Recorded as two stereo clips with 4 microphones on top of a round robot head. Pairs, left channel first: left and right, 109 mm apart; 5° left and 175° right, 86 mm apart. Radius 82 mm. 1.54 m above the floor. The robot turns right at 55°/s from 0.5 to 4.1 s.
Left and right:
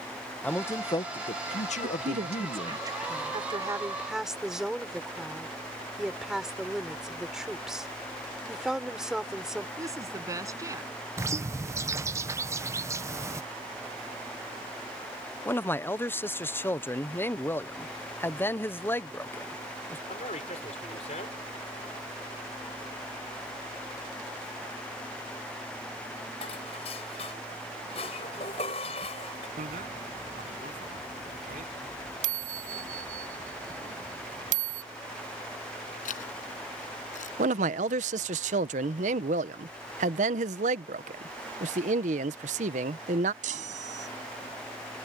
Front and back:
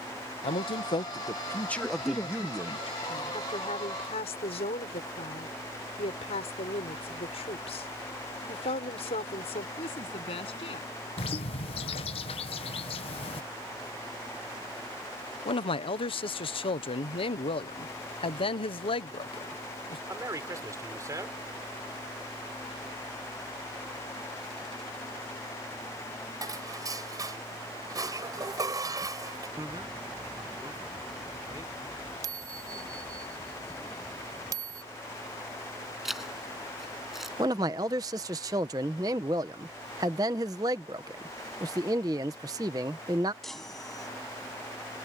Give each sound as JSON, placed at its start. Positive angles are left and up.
{"t": 0.4, "sound": "a man speaking", "azimuth_deg": 15}
{"t": 1.8, "sound": "a woman speaking", "azimuth_deg": -90}
{"t": 3.3, "sound": "a woman speaking", "azimuth_deg": -45}
{"t": 9.8, "sound": "a woman speaking", "azimuth_deg": -30}
{"t": 11.2, "sound": "a bird", "azimuth_deg": -25}
{"t": 15.4, "sound": "a man speaking", "azimuth_deg": 20}
{"t": 20.1, "sound": "a man speaking", "azimuth_deg": 135}
{"t": 26.4, "sound": "dishes clattering", "azimuth_deg": 140}
{"t": 29.6, "sound": "a bicycle bell", "azimuth_deg": -110}
{"t": 36.0, "sound": "a zipper", "azimuth_deg": 100}
{"t": 37.4, "sound": "a man speaking", "azimuth_deg": -115}
{"t": 43.4, "sound": "a chime", "azimuth_deg": -85}